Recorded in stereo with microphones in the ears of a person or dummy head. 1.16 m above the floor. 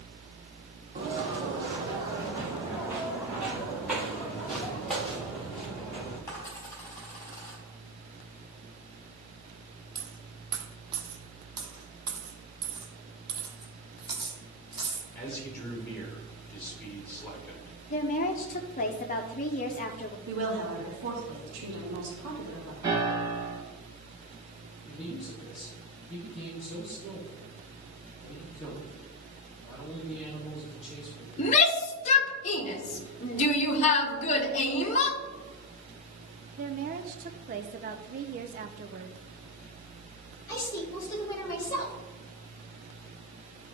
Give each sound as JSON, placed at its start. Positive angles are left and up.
{"t": 0.9, "sound": "footsteps", "side_deg": -45, "distance_m": 1.6}
{"t": 6.3, "sound": "a dropped coin", "side_deg": 20, "distance_m": 3.5}
{"t": 9.9, "sound": "a dropped coin", "side_deg": -25, "distance_m": 1.0}
{"t": 15.2, "sound": "a man speaking", "side_deg": 15, "distance_m": 3.0}
{"t": 17.9, "sound": "a woman speaking", "side_deg": 40, "distance_m": 0.8}
{"t": 20.3, "sound": "a woman speaking", "side_deg": -65, "distance_m": 2.5}
{"t": 22.8, "sound": "a piano", "side_deg": -20, "distance_m": 3.5}
{"t": 24.9, "sound": "a man speaking", "side_deg": 0, "distance_m": 1.9}
{"t": 31.4, "sound": "a shout", "side_deg": 45, "distance_m": 1.1}
{"t": 36.6, "sound": "a woman speaking", "side_deg": -40, "distance_m": 0.5}
{"t": 40.5, "sound": "a woman speaking", "side_deg": 20, "distance_m": 2.5}